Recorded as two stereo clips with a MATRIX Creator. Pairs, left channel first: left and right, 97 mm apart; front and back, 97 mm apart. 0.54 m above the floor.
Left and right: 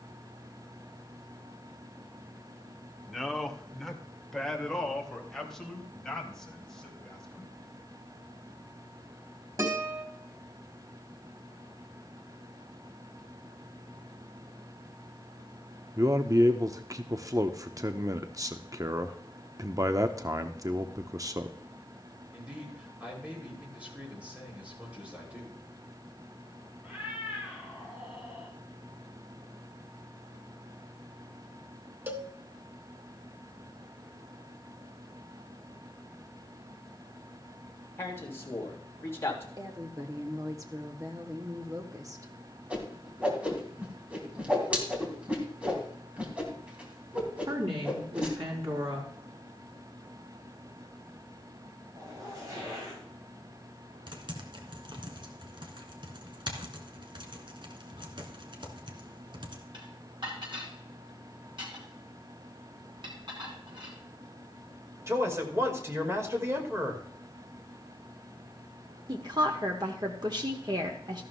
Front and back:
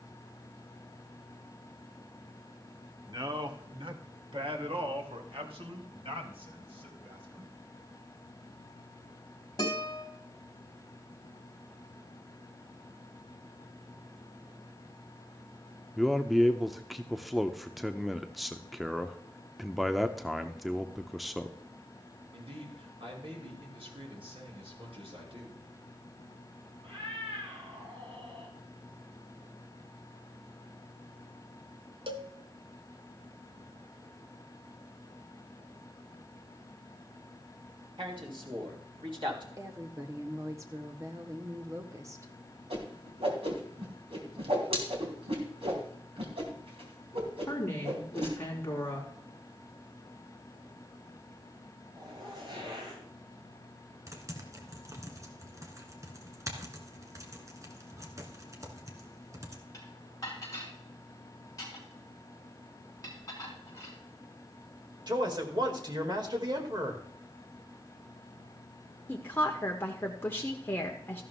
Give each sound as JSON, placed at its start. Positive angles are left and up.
{"t": 3.1, "sound": "a man speaking", "azimuth_deg": 180, "distance_m": 1.1}
{"t": 9.6, "sound": "a guitar", "azimuth_deg": -40, "distance_m": 4.0}
{"t": 16.0, "sound": "a man speaking", "azimuth_deg": -90, "distance_m": 0.7}
{"t": 22.3, "sound": "a man speaking", "azimuth_deg": -165, "distance_m": 6.5}
{"t": 26.8, "sound": "a cat meowing", "azimuth_deg": -165, "distance_m": 7.0}
{"t": 32.1, "sound": "a cowbell", "azimuth_deg": -160, "distance_m": 1.0}
{"t": 38.0, "sound": "a man speaking", "azimuth_deg": 155, "distance_m": 3.5}
{"t": 39.6, "sound": "a woman speaking", "azimuth_deg": -130, "distance_m": 1.4}
{"t": 42.7, "sound": "a whoosh", "azimuth_deg": -165, "distance_m": 3.0}
{"t": 47.5, "sound": "a woman speaking", "azimuth_deg": -65, "distance_m": 4.5}
{"t": 51.9, "sound": "a zipper", "azimuth_deg": -145, "distance_m": 8.5}
{"t": 54.1, "sound": "typing on a keyboard", "azimuth_deg": -125, "distance_m": 1.7}
{"t": 59.7, "sound": "dishes clattering", "azimuth_deg": -55, "distance_m": 4.5}
{"t": 65.1, "sound": "a man speaking", "azimuth_deg": -145, "distance_m": 2.0}
{"t": 69.1, "sound": "a woman speaking", "azimuth_deg": -60, "distance_m": 1.1}